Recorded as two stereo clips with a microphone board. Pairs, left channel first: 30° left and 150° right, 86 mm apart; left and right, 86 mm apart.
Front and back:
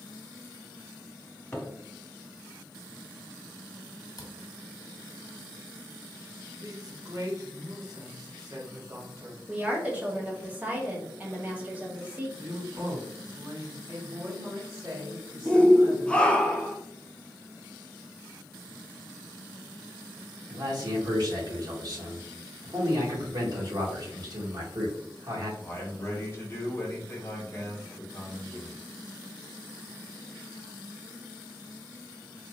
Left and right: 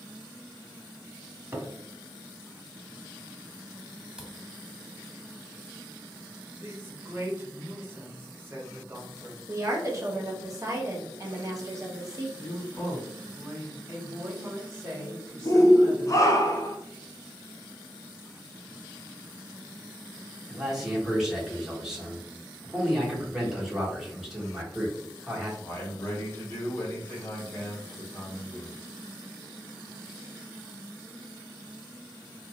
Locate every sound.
1.5 s a cupboard door: 30° right, 1.1 m
4.2 s a camera shutter: 10° right, 0.9 m
6.6 s a man speaking: 140° right, 1.1 m
9.5 s a woman speaking: 90° right, 1.0 m
12.4 s a woman speaking: 160° left, 1.9 m
13.9 s a woman speaking: 155° left, 1.7 m
15.4 s a shout: 100° left, 0.7 m
20.5 s a man speaking: 175° right, 1.6 m
25.6 s a man speaking: 55° left, 1.3 m